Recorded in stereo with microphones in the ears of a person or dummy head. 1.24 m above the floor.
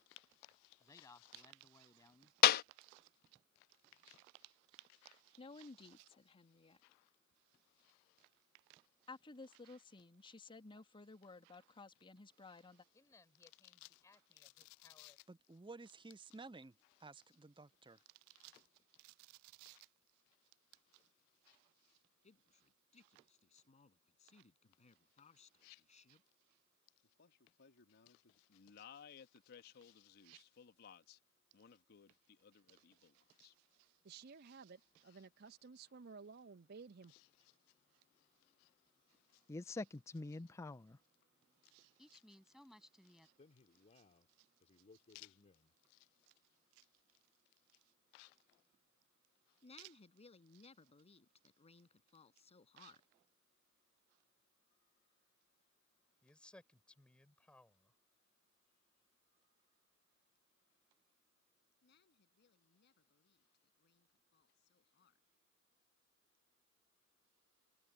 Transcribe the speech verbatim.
Zadok led the way down. No, indeed, said Henriette. After this little scene, she said no further word about Crosby and his bride on that. In them he attained the acme of his power. But what is he smelling? Asked the doctor. It was ridiculously small and conceited compared with our stately ship. The flush of pleasure mounted to lie at the threshold of Zeus, full of lots, one of good, the other of evil lots. The sheer habit of an accustomed swimmer alone bade him. He is second to me in power. Each means so much to the other. Then he laughed as he looked at his men. Nan had really never believed that rain could fall so hard. He is second to me in power. Nan had really never believed that rain could fall so hard.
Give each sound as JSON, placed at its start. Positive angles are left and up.
{"t": 0.8, "sound": "a man speaking", "side_deg": 20}
{"t": 2.4, "sound": "a clap", "side_deg": 55}
{"t": 5.4, "sound": "a woman speaking", "side_deg": 30}
{"t": 9.1, "sound": "a woman speaking", "side_deg": 30}
{"t": 12.9, "sound": "a woman speaking", "side_deg": 20}
{"t": 15.3, "sound": "a man speaking", "side_deg": -20}
{"t": 22.2, "sound": "a man speaking", "side_deg": 40}
{"t": 27.0, "sound": "a man speaking", "side_deg": 65}
{"t": 28.5, "sound": "a man speaking", "side_deg": 55}
{"t": 34.0, "sound": "a woman speaking", "side_deg": -60}
{"t": 39.5, "sound": "a man speaking", "side_deg": 15}
{"t": 42.0, "sound": "a woman speaking", "side_deg": 0}
{"t": 43.4, "sound": "a man speaking", "side_deg": 35}
{"t": 49.6, "sound": "a woman speaking", "side_deg": 35}
{"t": 56.2, "sound": "a man speaking", "side_deg": 10}
{"t": 61.8, "sound": "a woman speaking", "side_deg": 65}